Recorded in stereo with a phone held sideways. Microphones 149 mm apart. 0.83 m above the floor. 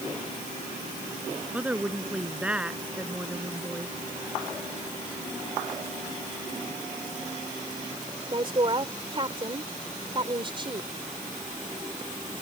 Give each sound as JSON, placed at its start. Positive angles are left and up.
{"t": 1.5, "sound": "a woman speaking", "side_deg": -10}
{"t": 8.3, "sound": "a woman speaking", "side_deg": -35}